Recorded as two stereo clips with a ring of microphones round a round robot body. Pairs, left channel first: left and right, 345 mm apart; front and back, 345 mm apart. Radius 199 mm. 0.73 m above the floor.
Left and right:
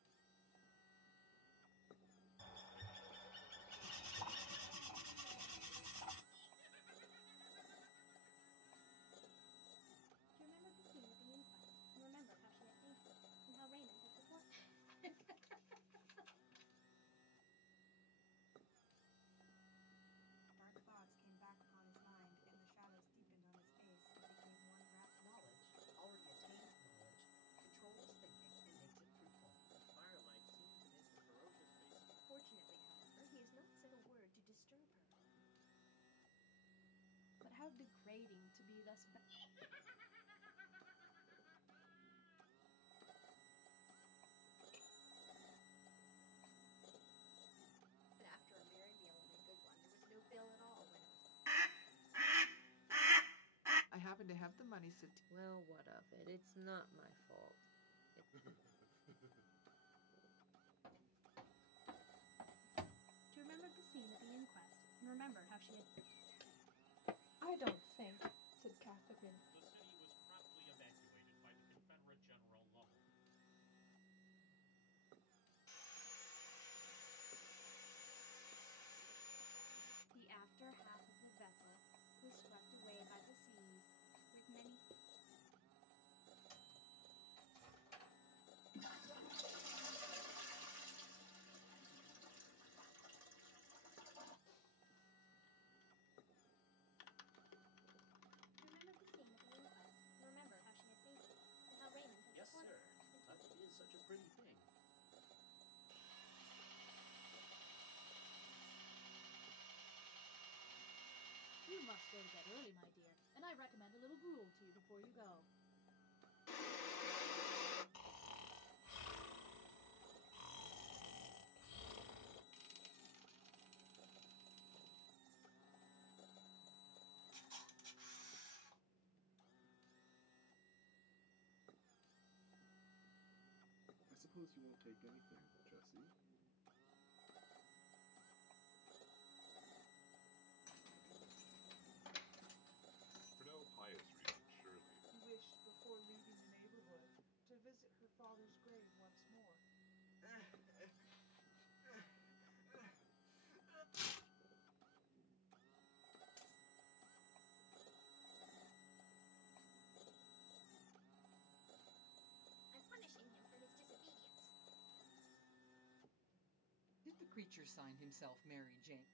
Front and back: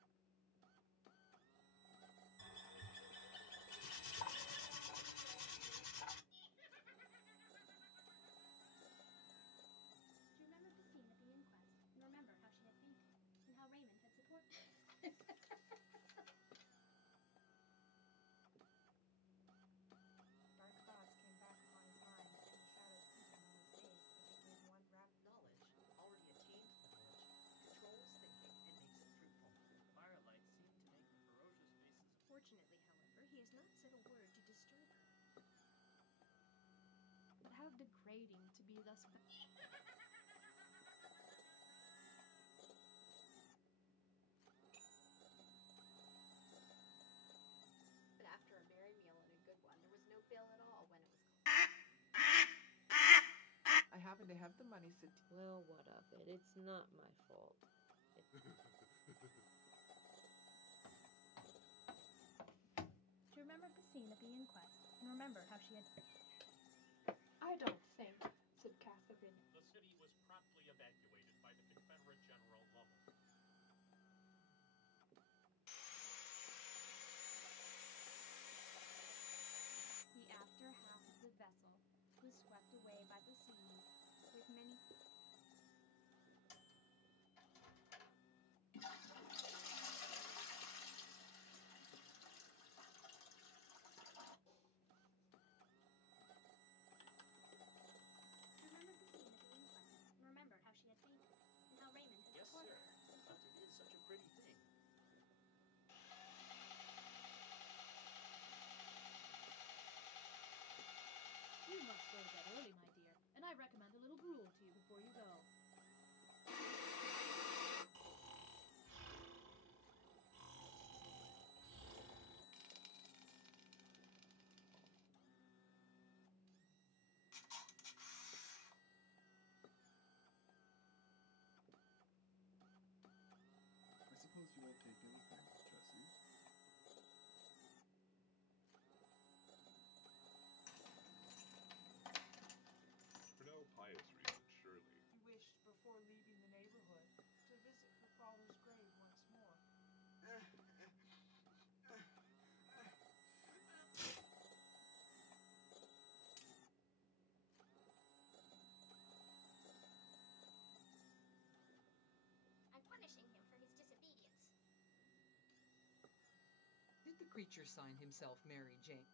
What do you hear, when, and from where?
2.4 s a bird: 5° right, 3 m
3.7 s cutlery clinking: 15° right, 1.6 m
6.3 s laughter: 15° right, 1.6 m
10.3 s a woman speaking: 35° right, 2.0 m
14.5 s a giggle: straight ahead, 1.9 m
20.6 s a woman speaking: 25° left, 1.7 m
25.2 s a man speaking: 5° left, 3 m
29.9 s a man speaking: 35° right, 1.5 m
32.3 s a woman speaking: 10° left, 1.1 m
37.4 s a woman speaking: 40° left, 0.6 m
39.3 s laughter: 20° left, 1.9 m
44.7 s a bell: 150° left, 0.6 m
48.2 s a woman speaking: 5° right, 2.5 m
51.5 s a scream: 10° right, 0.6 m
53.9 s a woman speaking: 95° left, 0.6 m
55.3 s a woman speaking: 120° right, 0.6 m
58.3 s laughter: 40° right, 0.6 m
60.8 s footsteps: 35° right, 1.8 m; by 63.0 s 20° right, 0.9 m
63.3 s a woman speaking: 80° right, 0.7 m
66.0 s footsteps: 135° right, 0.7 m; by 68.3 s 35° left, 1.2 m
67.4 s a woman speaking: 5° right, 1.8 m
69.5 s a man speaking: 15° left, 1.8 m
75.7 s sawing: 10° left, 0.6 m
80.1 s a woman speaking: 45° left, 0.8 m
84.9 s a zipper: straight behind, 0.8 m
86.5 s a microwave: straight ahead, 2.5 m
88.7 s a toilet flushing: 5° right, 1.4 m
94.5 s typing on a keyboard: 70° left, 0.7 m
98.6 s a woman speaking: 20° left, 1.5 m
102.3 s a man speaking: 5° right, 1.8 m
105.9 s sawing: 35° right, 0.7 m
111.7 s a woman speaking: 30° left, 0.8 m
116.5 s breathing: 45° left, 0.6 m
117.9 s snoring: 125° left, 0.7 m
122.5 s frying: 100° right, 1.1 m
127.3 s a camera shutter: 15° right, 1.5 m
134.1 s a man speaking: 35° right, 1.4 m
140.7 s keys jangling: 30° left, 0.7 m
143.4 s a man speaking: 10° left, 0.9 m
145.1 s a woman speaking: 25° right, 2.5 m
150.2 s crying: straight ahead, 1.8 m
153.9 s tearing paper: 80° left, 0.7 m
156.4 s a dropped coin: 5° left, 1.8 m
162.7 s a woman speaking: 25° right, 2 m
167.1 s a woman speaking: 40° right, 0.8 m